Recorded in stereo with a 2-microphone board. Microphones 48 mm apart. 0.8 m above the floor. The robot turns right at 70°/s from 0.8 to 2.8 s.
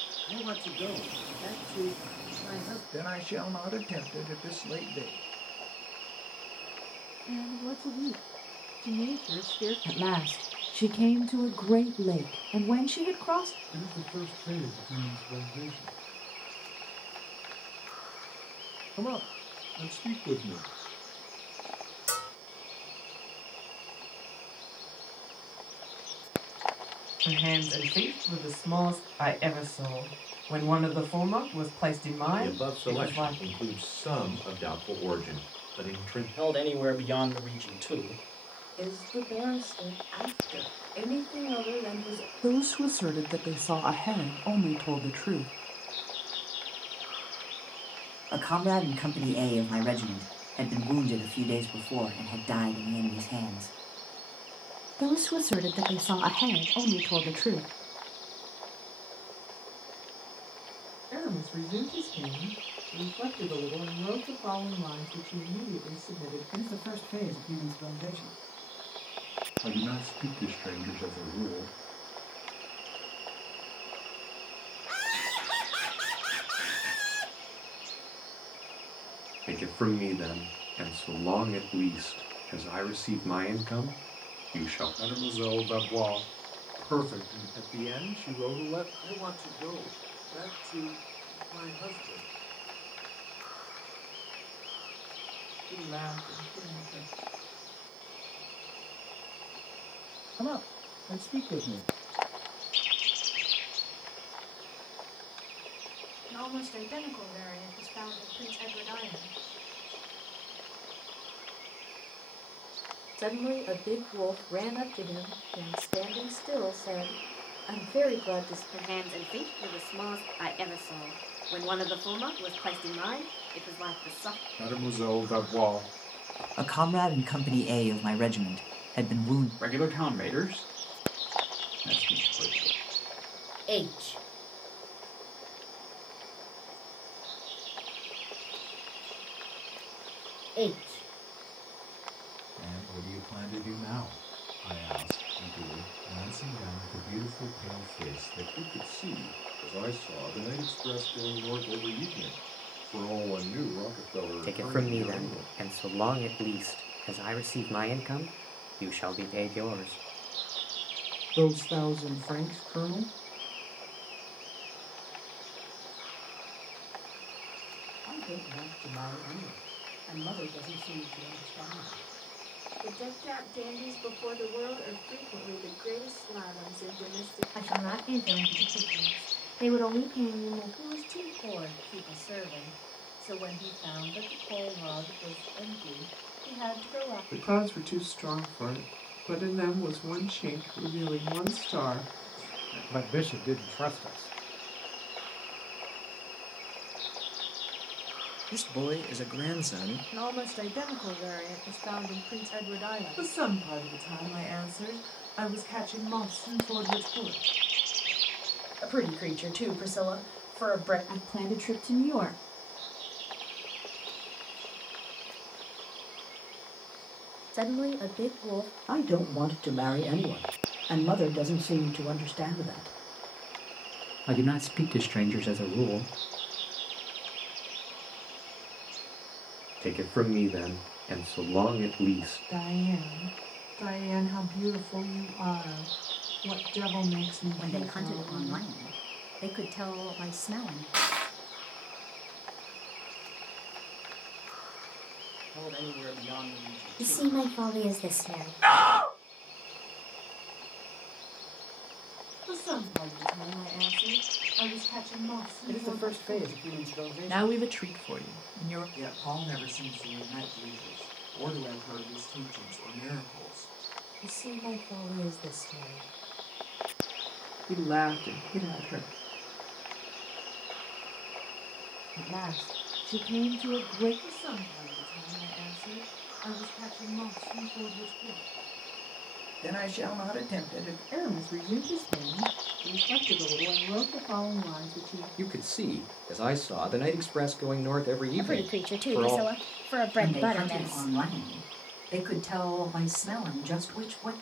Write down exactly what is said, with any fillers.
I want to go back to my husband. Then I shall not attempt it at this late day. And what a week. To nature scarce. At last, she came to a great lake, and when she had crossed... It is the first phase of human civilization. Come up and speak with me. Her hands and feet were the smallest I ever saw. When one of the former was placed in mine, the above selection like... includes some of doubtful origin, but in held anywhere beyond the region two. Is the barrister after anything other than his... Those who asserted that they saw a heron only told the truth. A comrade in Company A of my regiment had been wounded a few days before and had died in the enemy's hands. Those who asserted that they saw a heron only told the truth. Aramis resumed his pen, reflected a little, and wrote the following lines which he immediately submitted. It is the first phase of human civilization. I do not speak to strangers as a rule. Take it from me then, and so long at least as I receive my income, you shall. Mademoiselle Vaubois, perfect. And at the end, she wrote a letter. I want to go back to my husband. She laughed and finished. Come up and speak with me. An almost identical variant was found in Prince Edward Island. Suddenly, a big wolf ran up to him and, standing still, said, I'm very glad to see. Her hands and feet were the smallest I ever saw. When one of the former was placed in mine, it was like the soft... Mademoiselle Vaubois. A comrade in Company A of my regiment had been wounded. Regular town raiders? That's misplaced. H. H. And what do you plan to do now? I asked, eagerly, glancing down at the beautiful pale face that you could see, as I saw the night express going north every evening. For all one knew, Rockefeller... Take it from me then, and so long at least as I receive my income, you shall be paid yours. Those thousand francs, Colonel? I don't want to marry anyone, and Mother doesn't seem to understand. The decked-out dandies before the world are frequently the greatest slavons in domestic... I shall not enter into particulars. They would only pay me more. He was too poor to keep a servant, so when he found that the coal rod was empty, he had to go up. The clouds were too strong for it, but in them was one chink revealing one star. But Bishop didn't trust us. This boy is a grandson. An almost identical variant was found in Prince Edward Island. For some part of the time, I answered, I was catching moths in Fordwich Wood. A pretty creature, too, Priscilla. For a Brit, I've planned a trip to New York. Suddenly, a big wolf... I don't want to marry anyone, and Mother doesn't seem to understand that. I do not speak to strangers as a rule. Take it from me, then, and so long at least. Diane, Diane, how beautiful you are. What devil makes me... When they hunted on land, they could tell by smelling. Hold anywhere beyond the region. You see, my folly is this now. No! For some part of the time, I answered, I was catching moths. It is the first phase of human civilization. Now we've a treat for you. In Europe, yet Paul never seems to have met Jesus, or to have heard his teachings or miracles. You see, my folly is this way. He laughed and hit at her. At last, she came to a great... For some part of the time, I answered, I was catching moths in Fordwich Wood. Then I shall not attempt it. Aramis resumed his pen, reflected a little, and wrote the following lines which he... You could see, as I saw, the night express going north every evening. A pretty creature, too, for Priscilla. All... For a bread and butter mess. On land, they could tell by smelling just which way.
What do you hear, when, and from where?
0.2 s a man speaking: 75° left, 1.9 m; by 2.8 s 145° right, 1.9 m
2.9 s a man speaking: 20° right (ahead or behind), 0.7 m
7.3 s a woman speaking: 20° left (ahead or behind), 0.7 m
9.8 s a woman speaking: 25° left (ahead or behind), 0.7 m
13.7 s a man speaking: 20° right (ahead or behind), 2.0 m
19.0 s a man speaking: 25° left (ahead or behind), 0.6 m
22.1 s a bell: 55° right (ahead or behind), 2.5 m
27.2 s a woman speaking: 45° right (ahead or behind), 2.5 m
32.4 s a man speaking: 35° left (ahead or behind), 1.0 m
36.4 s a man speaking: 10° right (ahead or behind), 1.6 m
38.8 s a woman speaking: 25° right (ahead or behind), 2.5 m
42.4 s a woman speaking: 40° right (ahead or behind), 0.6 m
48.3 s a man speaking: 50° right (ahead or behind), 1.2 m
55.0 s a woman speaking: 25° right (ahead or behind), 0.6 m
61.1 s a woman speaking: 55° right (ahead or behind), 1.8 m
66.5 s a man speaking: 50° left (ahead or behind), 1.6 m
69.6 s a man speaking: 30° right (ahead or behind), 0.9 m
74.8 s laughter: 15° left (ahead or behind), 0.8 m
79.5 s a man speaking: 20° right (ahead or behind), 0.9 m
85.0 s a man speaking: 15° right (ahead or behind), 2.5 m
87.5 s a man speaking: 35° right (ahead or behind), 0.8 m
88.9 s a man speaking: 50° right (ahead or behind), 2.5 m
95.7 s a woman speaking: 55° right (ahead or behind), 2.5 m
100.4 s a man speaking: 40° right (ahead or behind), 2.5 m
106.3 s a woman speaking: 5° right (ahead or behind), 1.3 m
113.2 s a woman speaking: 45° right (ahead or behind), 1.2 m
118.7 s a woman speaking: 5° left (ahead or behind), 1.0 m
124.6 s a man speaking: 45° right (ahead or behind), 1.3 m
126.6 s a man speaking: 5° left (ahead or behind), 0.5 m
129.6 s a man speaking: 30° right (ahead or behind), 1.3 m
133.7 s a woman speaking: 5° left (ahead or behind), 1.2 m
140.6 s a woman speaking: 35° right (ahead or behind), 2.5 m
142.6 s a man speaking: 50° right (ahead or behind), 3 m
148.6 s a man speaking: 35° right (ahead or behind), 1.5 m
154.4 s a man speaking: 50° right (ahead or behind), 0.6 m
161.4 s a man speaking: 20° right (ahead or behind), 1.1 m
168.1 s a man speaking: 40° right (ahead or behind), 1.7 m
172.8 s a woman speaking: 35° right (ahead or behind), 2.5 m
177.6 s a woman speaking: 25° left (ahead or behind), 1.1 m
180.8 s a woman speaking: 65° left (ahead or behind), 1.1 m
187.3 s a woman speaking: 5° right (ahead or behind), 1.7 m
192.9 s a man speaking: 25° left (ahead or behind), 0.5 m
198.5 s a man speaking: centre (ahead or behind), 0.6 m
200.1 s a woman speaking: 50° right (ahead or behind), 0.7 m
203.2 s a woman speaking: 45° right (ahead or behind), 1.5 m
208.8 s a woman speaking: 5° left (ahead or behind), 1.3 m
211.1 s a woman speaking: 30° left (ahead or behind), 1.0 m
217.5 s a woman speaking: 45° right (ahead or behind), 0.6 m
218.9 s a man speaking: 25° right (ahead or behind), 1.3 m
224.3 s a man speaking: 5° left (ahead or behind), 0.7 m
229.8 s a man speaking: 35° right (ahead or behind), 0.7 m
232.5 s a woman speaking: 20° right (ahead or behind), 1.7 m
237.6 s a woman speaking: 10° right (ahead or behind), 0.7 m
240.9 s crushing: 25° right (ahead or behind), 0.9 m
245.5 s a man speaking: 55° right (ahead or behind), 1.5 m
247.0 s a woman speaking: 40° right (ahead or behind), 1.0 m
248.6 s a scream: 35° right (ahead or behind), 1.0 m
252.5 s a woman speaking: 60° right (ahead or behind), 2.5 m
255.7 s a man speaking: 55° right (ahead or behind), 1.4 m
257.3 s a woman speaking: 10° right (ahead or behind), 0.6 m
258.9 s a woman speaking: 65° left (ahead or behind), 1.3 m
264.2 s a woman speaking: 40° right (ahead or behind), 2.5 m
267.7 s a woman speaking: 40° right (ahead or behind), 0.7 m
272.2 s a woman speaking: 15° left (ahead or behind), 0.6 m
274.2 s a woman speaking: 25° right (ahead or behind), 1.9 m
279.6 s a man speaking: 10° right (ahead or behind), 1.8 m
281.1 s a woman speaking: 70° right (ahead or behind), 1.6 m
285.4 s a man speaking: 20° right (ahead or behind), 0.8 m
288.4 s a woman speaking: 5° left (ahead or behind), 0.5 m
290.2 s a woman speaking: 20° right (ahead or behind), 2.5 m